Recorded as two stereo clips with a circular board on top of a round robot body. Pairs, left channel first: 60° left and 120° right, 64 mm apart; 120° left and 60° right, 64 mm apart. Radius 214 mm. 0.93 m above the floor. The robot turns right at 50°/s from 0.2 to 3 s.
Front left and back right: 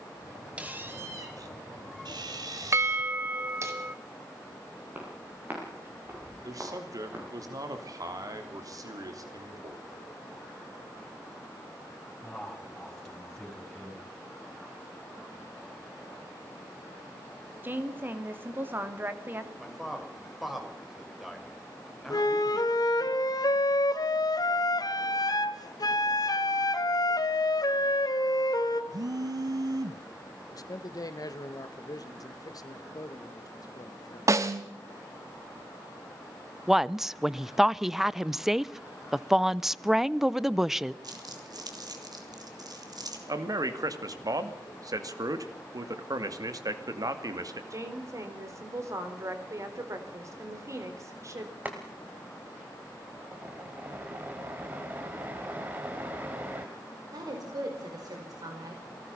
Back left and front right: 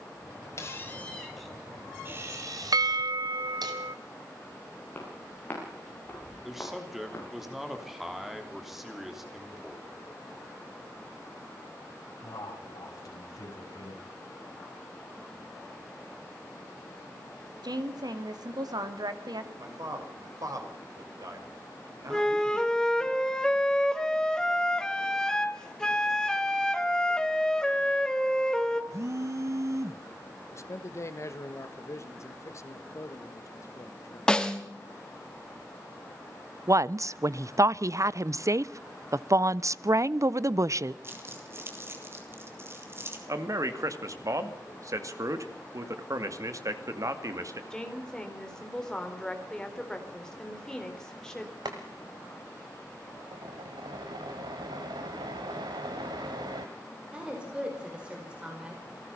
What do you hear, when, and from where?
0.6 s a squeak: 165° left, 2.5 m; by 3.7 s 70° right, 2.5 m
2.7 s a bell: 75° right, 1.0 m; by 4.0 s 60° right, 1.0 m
4.9 s footsteps: 175° left, 8.5 m; by 7.3 s 175° right, 10 m
6.4 s a man speaking: 145° right, 3 m
12.2 s a man speaking: 140° left, 8 m
17.6 s a woman speaking: 60° right, 2.5 m
19.6 s a man speaking: 30° right, 5 m
22.1 s a flute: 40° left, 1.5 m
28.9 s a phone buzzing: 100° right, 1.1 m
30.5 s a man speaking: 80° left, 1.7 m
34.3 s a snare drum: 165° right, 0.8 m
36.7 s a woman speaking: 35° right, 0.7 m
41.0 s crumpling: 110° right, 3.5 m
43.3 s a man speaking: 95° right, 2.5 m
47.7 s a woman speaking: 160° right, 4 m
51.6 s boiling: 55° right, 1.0 m
57.1 s a woman speaking: 135° right, 5.5 m